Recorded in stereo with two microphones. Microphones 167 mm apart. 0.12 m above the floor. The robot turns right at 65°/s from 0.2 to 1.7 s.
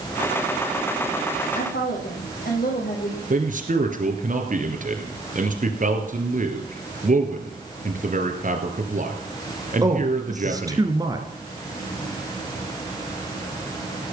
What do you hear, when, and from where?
1.6 s a woman speaking: 55° left (ahead or behind), 5.5 m; by 3.2 s 65° left (ahead or behind), 5.5 m
3.3 s a man speaking: 55° right (ahead or behind), 2.5 m
9.8 s a man speaking: 25° right (ahead or behind), 1.8 m